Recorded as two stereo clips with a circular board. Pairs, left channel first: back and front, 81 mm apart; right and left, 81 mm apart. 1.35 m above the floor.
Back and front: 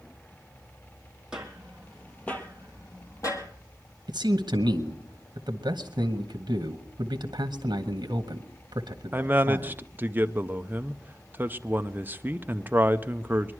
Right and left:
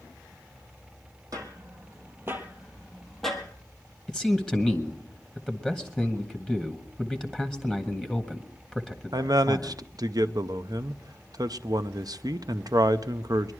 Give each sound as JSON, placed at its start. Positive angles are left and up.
{"t": 1.3, "sound": "footsteps", "azimuth_deg": 80, "distance_m": 2.0}
{"t": 4.1, "sound": "a man speaking", "azimuth_deg": 5, "distance_m": 1.1}
{"t": 9.1, "sound": "a man speaking", "azimuth_deg": 65, "distance_m": 0.6}